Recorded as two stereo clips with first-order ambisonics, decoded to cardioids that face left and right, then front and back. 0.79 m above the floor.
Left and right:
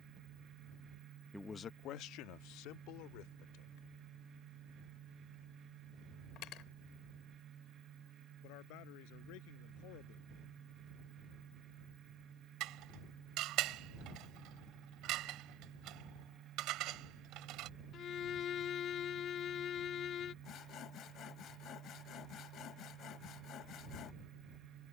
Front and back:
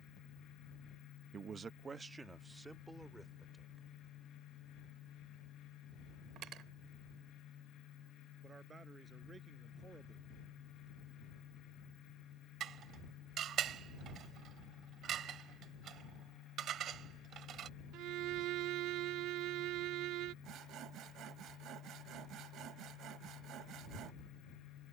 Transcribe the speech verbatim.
It was a question of simple arithmetic. But our batteries are raking them horribly.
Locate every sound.
1.3 s a man speaking: 175° right; by 3.9 s 95° left
6.4 s cutlery clinking: 130° left
8.4 s a man speaking: 105° left
12.6 s dishes clattering: 125° right
17.9 s a violin: 145° left
20.4 s sawing: 135° left